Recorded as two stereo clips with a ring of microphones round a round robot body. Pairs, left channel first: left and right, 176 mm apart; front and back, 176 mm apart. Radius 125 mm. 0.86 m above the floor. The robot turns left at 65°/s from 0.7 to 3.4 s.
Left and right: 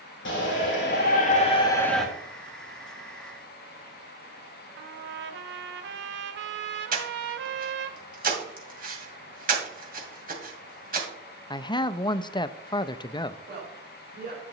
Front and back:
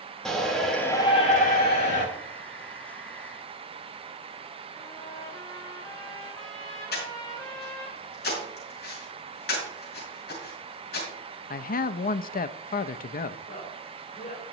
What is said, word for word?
I have one step farther to go.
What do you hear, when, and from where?
0.2 s a shout: 85° left, 3.5 m; by 2.0 s straight ahead, 3.5 m
4.8 s a trumpet: 80° right, 0.8 m
6.9 s breathing: 50° right, 2 m
11.5 s a man speaking: 25° left, 0.5 m
13.5 s a woman speaking: 65° right, 4.5 m